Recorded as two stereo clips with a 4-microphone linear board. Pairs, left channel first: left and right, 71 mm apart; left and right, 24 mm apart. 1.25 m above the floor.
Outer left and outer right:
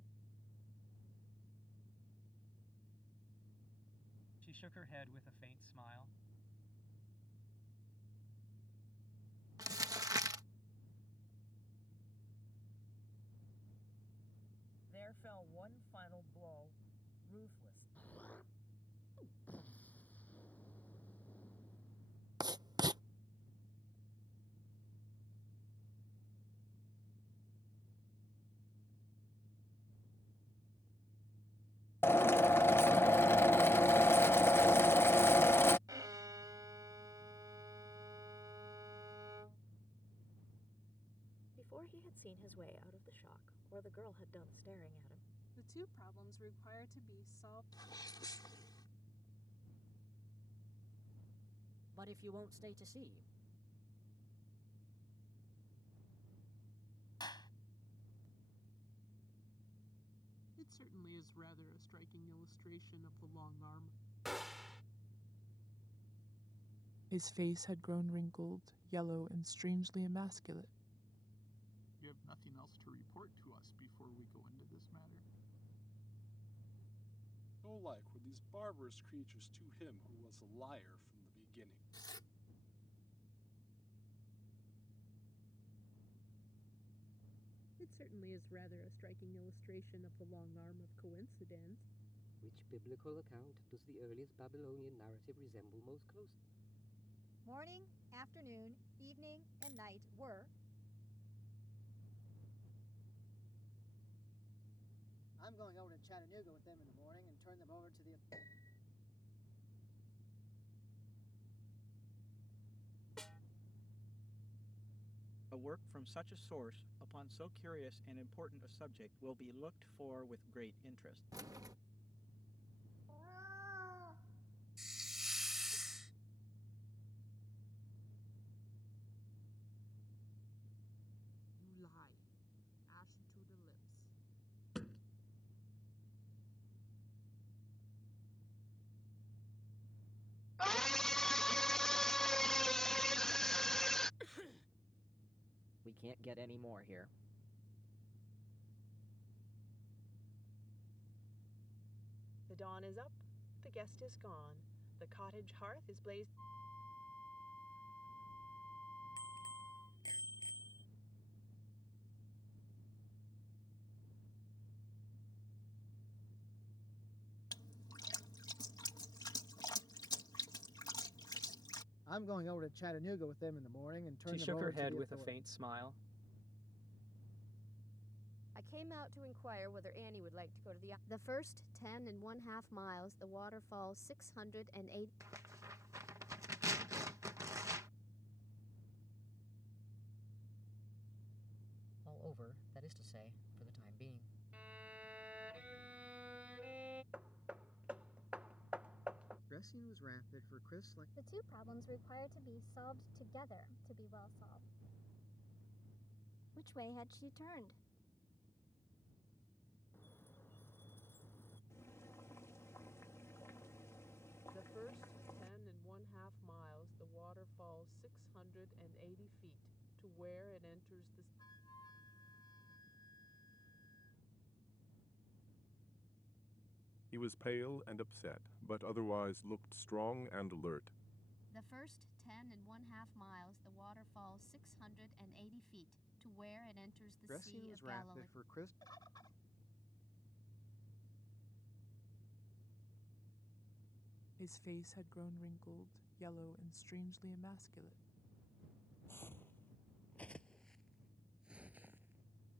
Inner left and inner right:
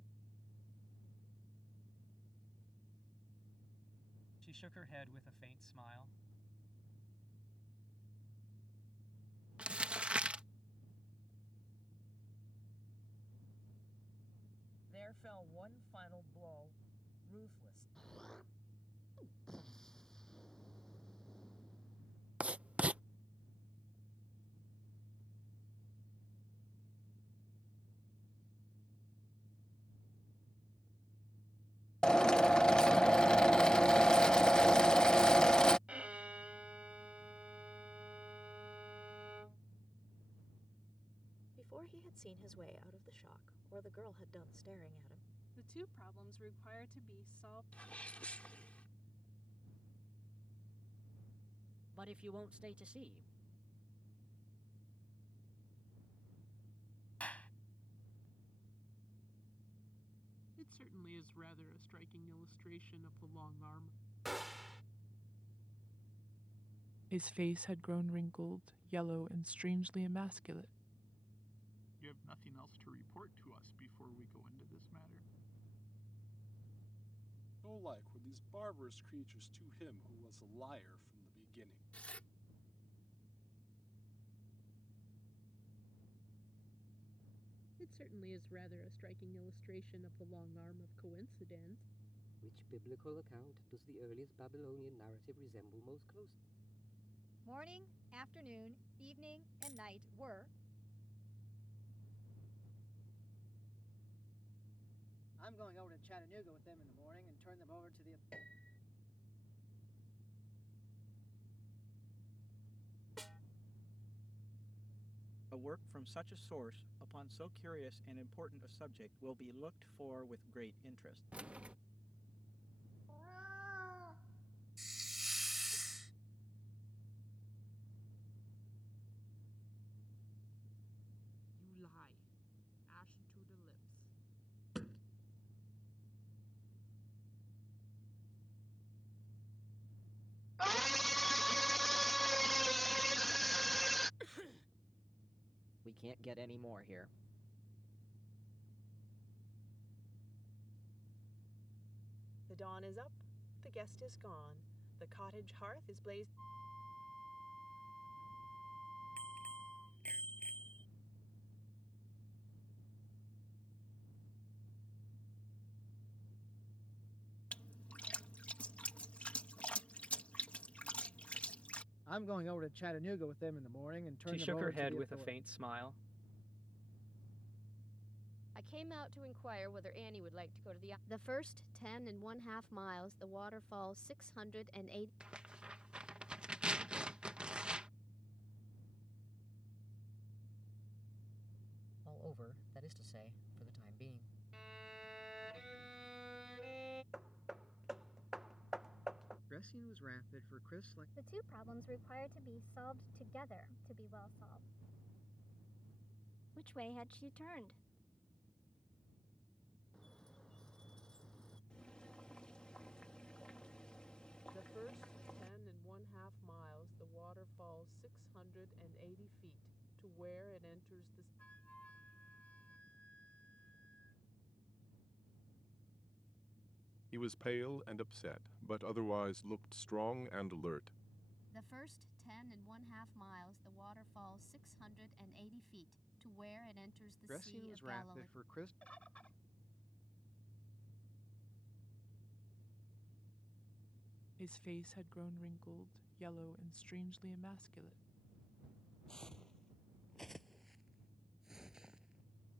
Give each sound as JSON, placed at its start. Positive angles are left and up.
{"t": 4.4, "sound": "a man speaking", "side_deg": 20}
{"t": 9.6, "sound": "crumpling", "side_deg": -60}
{"t": 14.9, "sound": "a woman speaking", "side_deg": 25}
{"t": 17.9, "sound": "an explosion", "side_deg": 25}
{"t": 22.4, "sound": "writing", "side_deg": -75}
{"t": 32.0, "sound": "a drill", "side_deg": 35}
{"t": 35.9, "sound": "a violin", "side_deg": -60}
{"t": 41.6, "sound": "a woman speaking", "side_deg": 25}
{"t": 45.6, "sound": "a woman speaking", "side_deg": 60}
{"t": 47.7, "sound": "a sneeze", "side_deg": 75}
{"t": 51.9, "sound": "a man speaking", "side_deg": -55}
{"t": 57.2, "sound": "a clap", "side_deg": 85}
{"t": 60.6, "sound": "a woman speaking", "side_deg": 65}
{"t": 64.2, "sound": "a gunshot", "side_deg": -5}
{"t": 67.1, "sound": "a woman speaking", "side_deg": -65}
{"t": 72.0, "sound": "a man speaking", "side_deg": 90}
{"t": 77.6, "sound": "a man speaking", "side_deg": 5}
{"t": 81.9, "sound": "tearing paper", "side_deg": 75}
{"t": 87.8, "sound": "a woman speaking", "side_deg": 40}
{"t": 92.4, "sound": "a man speaking", "side_deg": -5}
{"t": 97.5, "sound": "a woman speaking", "side_deg": -45}
{"t": 99.6, "sound": "a dropped coin", "side_deg": -15}
{"t": 105.4, "sound": "a man speaking", "side_deg": 80}
{"t": 108.3, "sound": "a piano", "side_deg": 55}
{"t": 113.2, "sound": "a snare drum", "side_deg": 5}
{"t": 115.5, "sound": "a man speaking", "side_deg": -5}
{"t": 121.3, "sound": "keys jangling", "side_deg": -60}
{"t": 123.1, "sound": "a cat meowing", "side_deg": -45}
{"t": 124.8, "sound": "a hiss", "side_deg": -5}
{"t": 131.6, "sound": "a woman speaking", "side_deg": 60}
{"t": 134.8, "sound": "a thud", "side_deg": 5}
{"t": 140.6, "sound": "a scream", "side_deg": 10}
{"t": 144.2, "sound": "a cough", "side_deg": 0}
{"t": 145.8, "sound": "a man speaking", "side_deg": -25}
{"t": 152.5, "sound": "a woman speaking", "side_deg": -15}
{"t": 156.4, "sound": "a flute", "side_deg": 20}
{"t": 159.2, "sound": "a bicycle bell", "side_deg": 70}
{"t": 167.5, "sound": "a splash", "side_deg": 75}
{"t": 172.1, "sound": "a man speaking", "side_deg": 60}
{"t": 174.3, "sound": "a man speaking", "side_deg": -75}
{"t": 178.6, "sound": "a woman speaking", "side_deg": -40}
{"t": 181.1, "sound": "a woman speaking", "side_deg": 45}
{"t": 185.2, "sound": "tearing paper", "side_deg": -50}
{"t": 192.1, "sound": "a man speaking", "side_deg": -5}
{"t": 194.5, "sound": "a violin", "side_deg": -20}
{"t": 197.1, "sound": "hammering", "side_deg": -20}
{"t": 199.5, "sound": "a man speaking", "side_deg": 60}
{"t": 201.2, "sound": "a woman speaking", "side_deg": 80}
{"t": 206.6, "sound": "a woman speaking", "side_deg": 65}
{"t": 209.9, "sound": "a squeak", "side_deg": 30}
{"t": 211.7, "sound": "boiling", "side_deg": 40}
{"t": 214.5, "sound": "a woman speaking", "side_deg": 5}
{"t": 221.4, "sound": "a flute", "side_deg": 85}
{"t": 227.1, "sound": "a man speaking", "side_deg": 35}
{"t": 231.5, "sound": "a woman speaking", "side_deg": 5}
{"t": 237.3, "sound": "a man speaking", "side_deg": 45}
{"t": 238.8, "sound": "a bird", "side_deg": 70}
{"t": 244.4, "sound": "a woman speaking", "side_deg": 45}
{"t": 249.1, "sound": "footsteps", "side_deg": 35}